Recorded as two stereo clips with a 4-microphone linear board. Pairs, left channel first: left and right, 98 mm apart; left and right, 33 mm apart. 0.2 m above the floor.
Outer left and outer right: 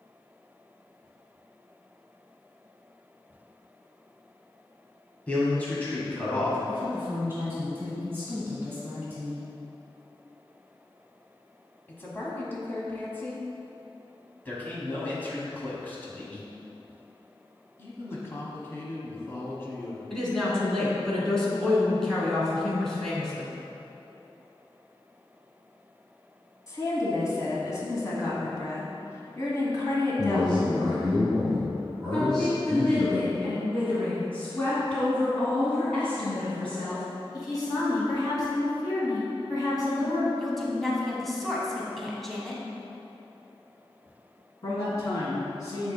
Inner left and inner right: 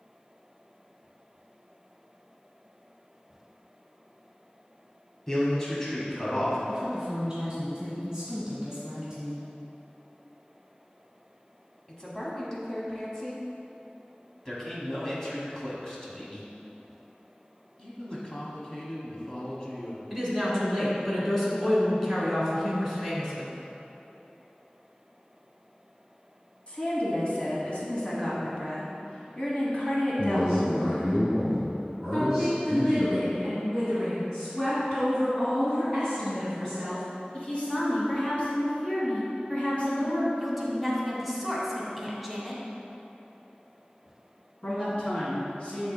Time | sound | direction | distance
5.3 | a man speaking | 15° left (ahead or behind) | 1.1 m
6.7 | a woman speaking | 20° right (ahead or behind) | 1.9 m
11.9 | a woman speaking | 20° left (ahead or behind) | 1.1 m
14.4 | a man speaking | 20° left (ahead or behind) | 1.4 m
17.8 | a man speaking | 25° left (ahead or behind) | 1.1 m
20.1 | a woman speaking | 5° left (ahead or behind) | 1.9 m
26.7 | a woman speaking | 35° left (ahead or behind) | 1.4 m
30.2 | a man speaking | 5° left (ahead or behind) | 1.9 m
32.1 | a woman speaking | 15° left (ahead or behind) | 1.7 m
37.3 | a woman speaking | 40° left (ahead or behind) | 2.0 m
40.4 | a woman speaking | centre (ahead or behind) | 1.1 m
44.6 | a man speaking | 40° left (ahead or behind) | 1.5 m